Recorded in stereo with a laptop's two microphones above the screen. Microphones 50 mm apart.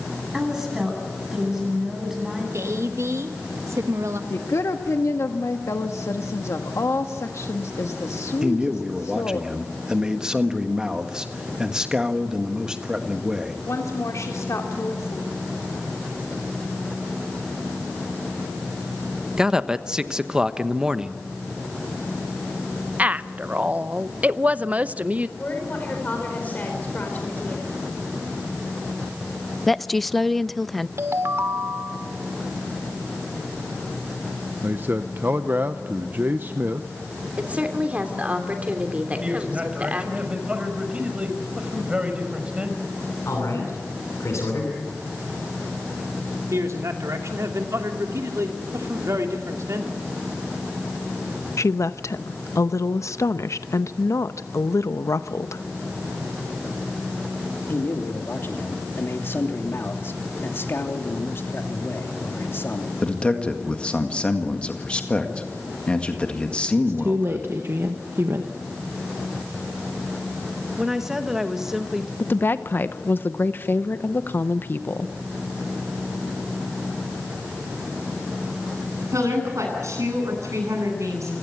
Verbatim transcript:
Alice felt there was no denying. Baby, said Marilla. The good opinion of my fellow citizens of all sections is the sweetest. He knew we were watching him and made sundry mouths and scowled in the most threatening way. Once more she stopped to listen. Got up at six o'clock in the morning. After all, it was a most amusing. Word what her father had said brought to her ear. Let's do slowly until ten. They said telegraph to J. Smith. It certainly has the opportunity that Years comes with the act. Have been uttered repeatedly, but from very different extent. All right. Grace order. Fears in that direction have been uttered repeatedly, but from very different extent. She left him, a little astonished and not a little ruffled. He knew we were watching him and made sundry mouths and scowled in the most threatening way over his son. The detective, with some semblance of respect, answered that he had seen Will. Too late, Adrian. He read it. When I said that I was simply... But the bagpipe was the great favorite of the common people. Well, there are quite two or three hundred names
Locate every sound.
0.3 s a woman speaking: 10° right (ahead or behind), 10 m
2.5 s a woman speaking: 70° right (ahead or behind), 1.6 m
4.3 s a woman speaking: 75° left (ahead or behind), 1.3 m
8.4 s a man speaking: 15° right (ahead or behind), 1.3 m
13.7 s a woman speaking: 85° left, 2.5 m
19.4 s a man speaking: 15° right (ahead or behind), 1.2 m
23.0 s a woman speaking: 30° right (ahead or behind), 0.6 m
25.4 s a woman speaking: 35° left (ahead or behind), 5 m
29.7 s a woman speaking: 5° left (ahead or behind), 0.6 m
31.0 s a ringtone: 60° right (ahead or behind), 1.7 m
34.6 s a man speaking: 40° right (ahead or behind), 0.7 m
37.4 s a woman speaking: 30° right (ahead or behind), 3.5 m
39.2 s a man speaking: 20° right (ahead or behind), 5.5 m
43.2 s a man speaking: 70° left (ahead or behind), 10 m
46.5 s a man speaking: 85° right, 3 m
51.6 s a woman speaking: 85° left, 0.8 m
57.7 s a man speaking: 50° left (ahead or behind), 2.5 m
63.0 s a man speaking: 20° left (ahead or behind), 1.8 m
66.8 s a woman speaking: 60° right (ahead or behind), 1.3 m
70.8 s a woman speaking: 10° right (ahead or behind), 1.5 m
72.2 s a woman speaking: 45° left (ahead or behind), 0.9 m
79.1 s a woman speaking: 85° right, 10 m